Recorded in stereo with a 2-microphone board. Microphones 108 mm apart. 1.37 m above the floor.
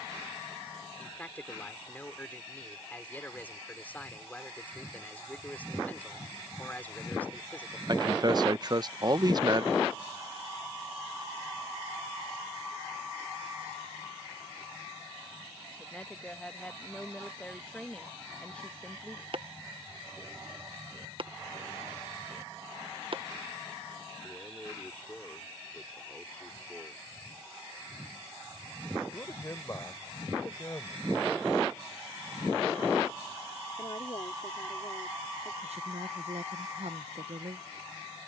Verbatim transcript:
In practical life, no urgent need has yet arisen for deciding whether to treat them as rigorously mental or as rigorously physical. I confess I trust all these men. Magnetica had had no military training, and she simply... The landlord was sorry, but the house was full. Put him back. Put him. I should not have let him come, said Lily.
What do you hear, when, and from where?
1.0 s a man speaking: 15° left (ahead or behind)
7.9 s a man speaking: 40° right (ahead or behind)
15.8 s a woman speaking: 10° left (ahead or behind)
19.3 s chopping: 55° right (ahead or behind)
24.2 s a man speaking: 15° left (ahead or behind)
29.1 s a man speaking: 25° left (ahead or behind)
33.8 s a woman speaking: 45° left (ahead or behind)
35.6 s a woman speaking: 75° right (ahead or behind)